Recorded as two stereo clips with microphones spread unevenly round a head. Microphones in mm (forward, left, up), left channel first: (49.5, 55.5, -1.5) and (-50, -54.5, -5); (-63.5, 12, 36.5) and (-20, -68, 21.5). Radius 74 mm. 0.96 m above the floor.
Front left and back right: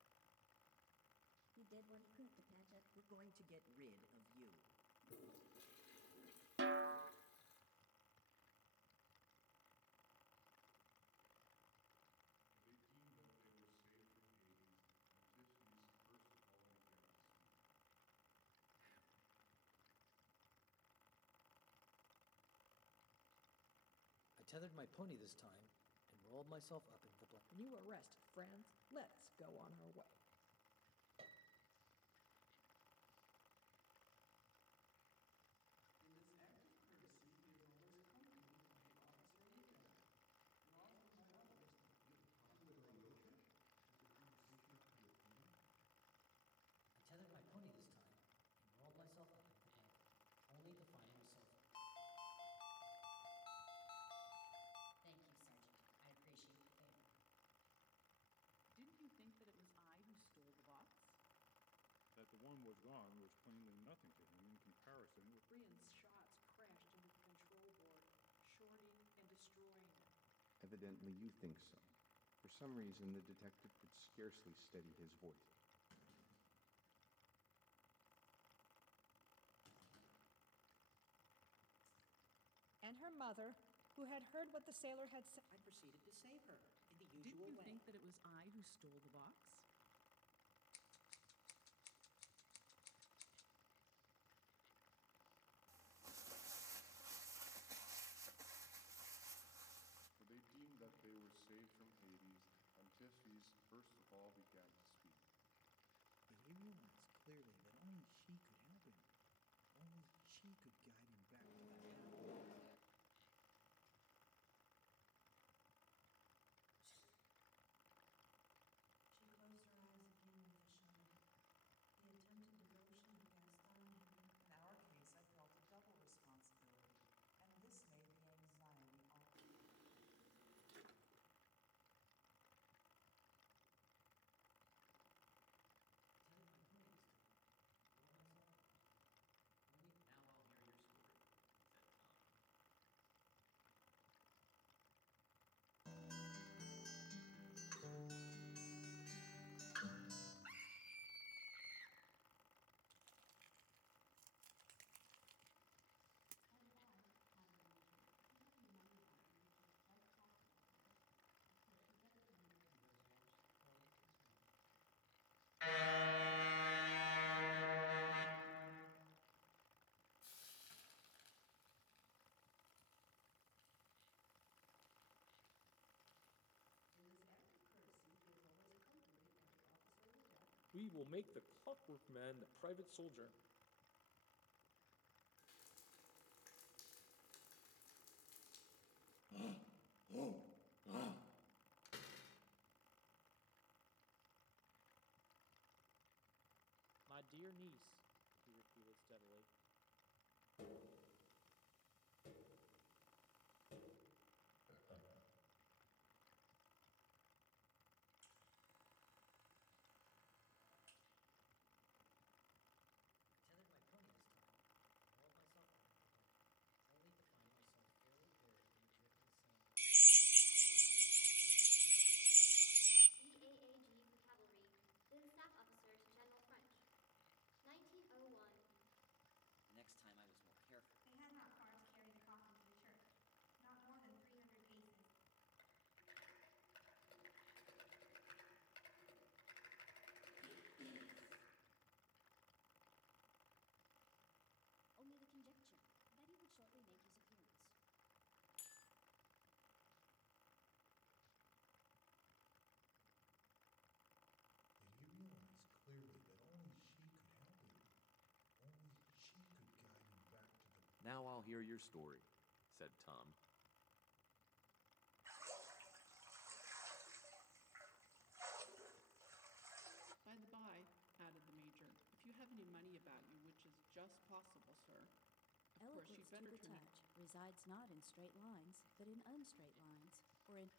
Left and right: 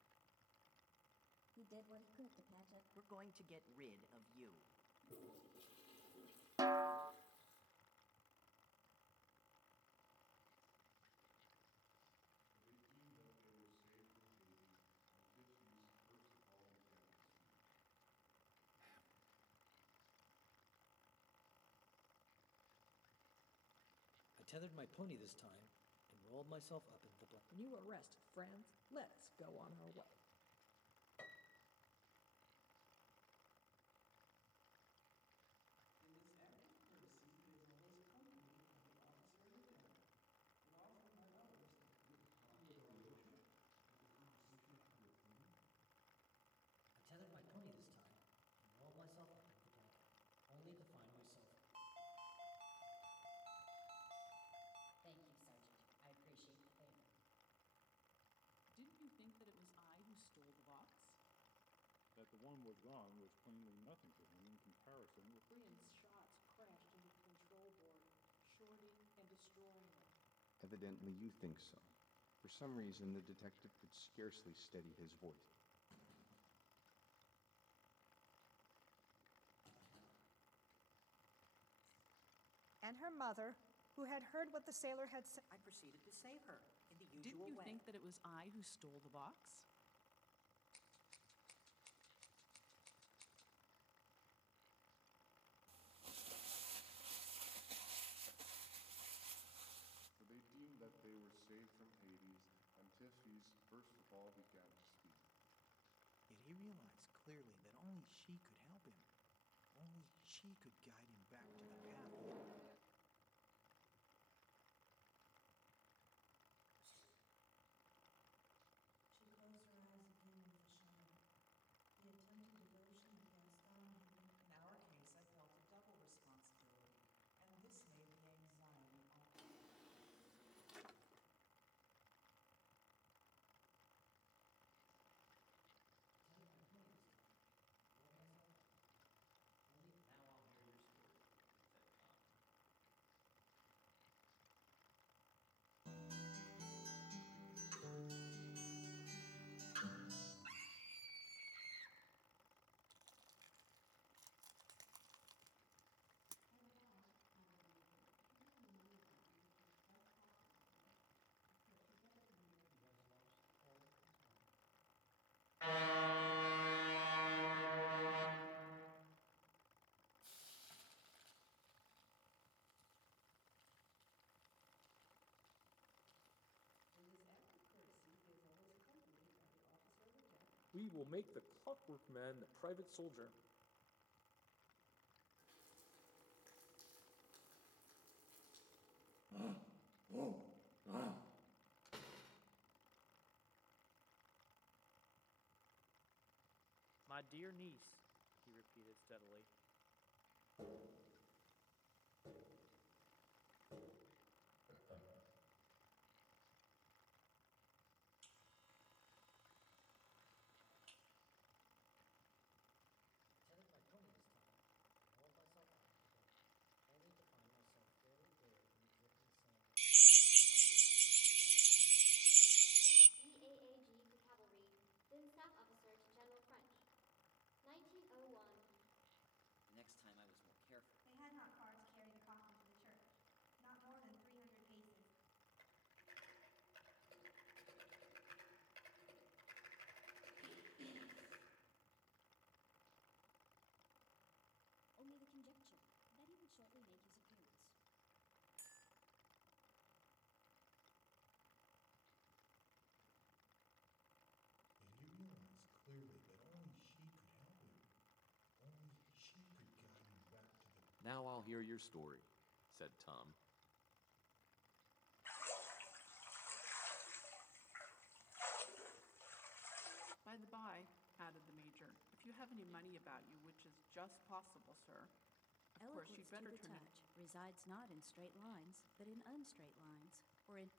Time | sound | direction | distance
1.6 | a woman speaking | 120° right | 1.7 m
3.0 | a man speaking | 135° right | 1.0 m
5.0 | a toilet flushing | 60° left | 7.5 m
6.6 | a snare drum | 115° right | 0.7 m
12.5 | a man speaking | 35° left | 9.5 m
18.8 | whispering | 105° right | 3.5 m
24.4 | a man speaking | 110° left | 0.9 m
27.5 | a woman speaking | 100° left | 0.7 m
31.2 | a piano | straight behind | 1.1 m
36.0 | a woman speaking | 85° left | 8 m
42.0 | a man speaking | 10° right | 8 m
47.0 | a man speaking | 15° right | 7 m
51.7 | a ringtone | 10° right | 0.7 m
55.0 | a woman speaking | 35° left | 5.5 m
58.7 | a woman speaking | 145° left | 1.9 m
62.2 | a man speaking | 75° left | 0.6 m
65.5 | a woman speaking | 65° left | 2.5 m
70.6 | a man speaking | 160° left | 0.7 m
75.9 | a clunk | 45° left | 7 m
82.8 | a woman speaking | 85° right | 0.6 m
85.5 | a man speaking | 175° right | 2.5 m
87.2 | a woman speaking | 150° right | 0.6 m
90.7 | scissors | 30° left | 1.4 m
95.7 | crumpling | 60° right | 1.0 m
100.2 | a man speaking | 15° right | 1.9 m
106.3 | a man speaking | 140° right | 1.2 m
111.4 | a microwave | 5° left | 0.8 m
116.8 | a sneeze | 35° right | 9 m
119.1 | a woman speaking | 95° left | 6.5 m
124.4 | a woman speaking | 25° right | 6 m
129.3 | a drawer | 150° right | 1.4 m
136.1 | a man speaking | 75° left | 8.5 m
140.0 | a man speaking | 40° left | 7.5 m
145.8 | a guitar | 40° right | 4.5 m
150.4 | a scream | 50° right | 4 m
152.9 | crushing | 110° right | 0.8 m
156.5 | a woman speaking | 100° left | 5.5 m
162.7 | a man speaking | 40° left | 5 m
165.6 | a car horn | 45° left | 7 m
170.2 | frying | 25° left | 7.5 m
176.9 | a woman speaking | 70° left | 7 m
180.7 | a man speaking | 70° left | 0.8 m
185.4 | dripping | 15° left | 2 m
189.3 | a shout | 5° left | 1.1 m
191.8 | a door slam | 30° left | 2.0 m
197.1 | a man speaking | 170° right | 0.6 m
200.6 | tapping | 10° left | 2.0 m
204.7 | laughter | 5° right | 4.5 m
208.2 | a buzzer | 55° right | 5 m
213.3 | a man speaking | 60° left | 4 m
219.8 | a drill | 55° right | 0.7 m
223.2 | a woman speaking | 30° left | 4 m
229.7 | a man speaking | 100° left | 1.9 m
231.1 | a woman speaking | 10° left | 7.5 m
235.6 | typing on a keyboard | 10° right | 5.5 m
240.4 | throat clearing | 25° right | 6.5 m
245.0 | a woman speaking | 135° left | 2 m
248.6 | a bell | 5° right | 0.7 m
254.8 | a man speaking | 105° left | 4.5 m
261.0 | a man speaking | 105° left | 0.6 m
265.2 | a splash | 175° left | 0.6 m
270.2 | a woman speaking | 175° right | 1.7 m
275.8 | a woman speaking | 25° left | 0.7 m